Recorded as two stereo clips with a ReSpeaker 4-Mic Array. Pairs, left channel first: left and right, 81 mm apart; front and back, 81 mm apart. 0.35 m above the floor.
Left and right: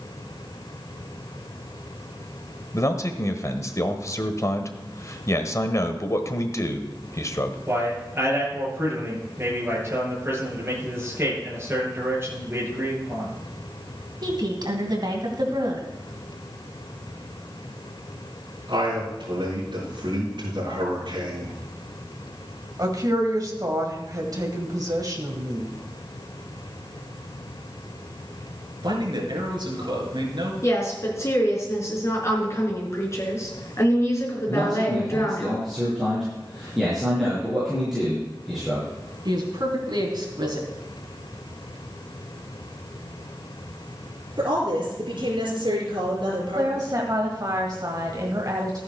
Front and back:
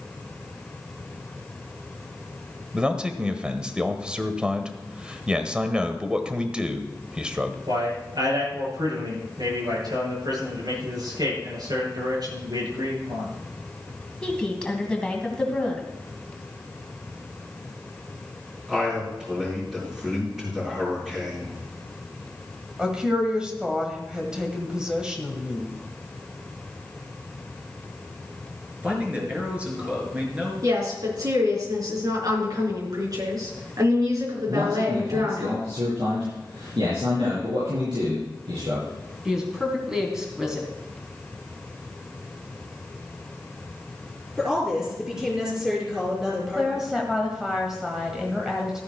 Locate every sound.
2.7 s a man speaking: 105° left, 1.3 m
7.7 s a man speaking: 150° right, 7 m
14.2 s a woman speaking: 80° right, 3 m
18.7 s a man speaking: 95° right, 5 m
22.8 s a woman speaking: 100° right, 1.8 m
28.8 s a man speaking: 105° right, 5 m
30.6 s a woman speaking: 145° left, 5 m
34.5 s a man speaking: straight behind, 5.5 m
39.2 s a woman speaking: 100° right, 3.5 m
44.4 s a woman speaking: 95° right, 5 m
46.5 s a woman speaking: 95° right, 1.7 m